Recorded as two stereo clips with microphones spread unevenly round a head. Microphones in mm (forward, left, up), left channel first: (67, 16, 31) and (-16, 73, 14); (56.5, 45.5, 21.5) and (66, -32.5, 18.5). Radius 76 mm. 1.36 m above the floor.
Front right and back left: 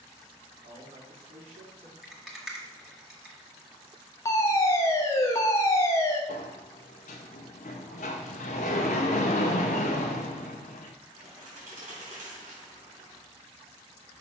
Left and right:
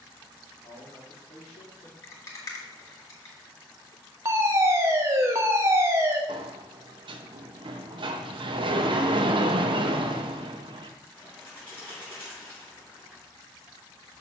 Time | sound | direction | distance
0.6 | a man speaking | 165° left | 3.5 m
2.0 | a rattle | 55° left | 2 m
4.2 | a fire alarm | 95° right | 0.9 m
6.3 | a sliding door | 70° right | 0.6 m
11.1 | a bird | 175° left | 3 m